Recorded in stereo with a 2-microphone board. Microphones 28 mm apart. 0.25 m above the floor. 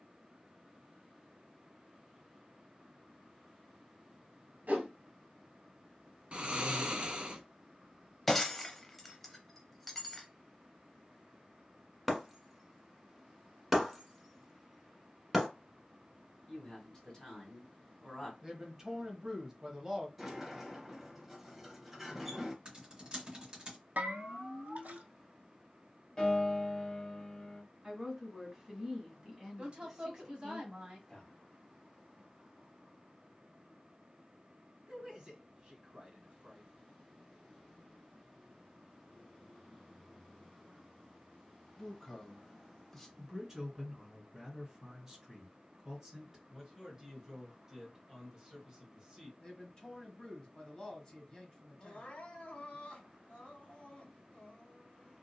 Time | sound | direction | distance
4.7 | a whoosh | 85° right | 1.2 m
6.3 | snoring | 45° right (ahead or behind) | 0.7 m
8.3 | breaking glass | 10° left (ahead or behind) | 0.6 m
12.1 | breaking glass | 5° right (ahead or behind) | 1.0 m
16.5 | a woman speaking | 25° left (ahead or behind) | 1.6 m
18.4 | a man speaking | 20° right (ahead or behind) | 0.9 m
20.2 | a sliding door | 5° right (ahead or behind) | 0.8 m
22.6 | typing on a keyboard | 35° right (ahead or behind) | 1.4 m
24.0 | a bell | 85° right | 0.7 m
26.2 | a piano | 25° left (ahead or behind) | 1.2 m
27.8 | a woman speaking | 5° right (ahead or behind) | 1.5 m
29.6 | a woman speaking | 45° right (ahead or behind) | 1.5 m
31.1 | a man speaking | 15° left (ahead or behind) | 1.0 m
34.9 | a man speaking | 35° right (ahead or behind) | 1.8 m
41.8 | a man speaking | 5° left (ahead or behind) | 0.9 m
43.2 | a man speaking | 15° right (ahead or behind) | 2 m
46.5 | a man speaking | 25° right (ahead or behind) | 1.2 m
49.4 | a man speaking | 30° left (ahead or behind) | 1.8 m
51.8 | crying | 55° left (ahead or behind) | 1.0 m